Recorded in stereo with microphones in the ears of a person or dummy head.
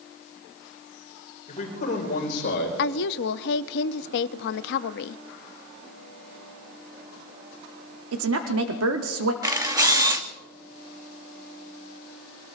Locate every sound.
1.5 s a man speaking: 45° left (ahead or behind), 2 m; by 2.7 s 65° left (ahead or behind), 2.5 m
2.8 s a woman speaking: 65° left (ahead or behind), 0.5 m
8.1 s a woman speaking: 75° right (ahead or behind), 0.8 m
9.4 s a camera shutter: 15° right (ahead or behind), 0.8 m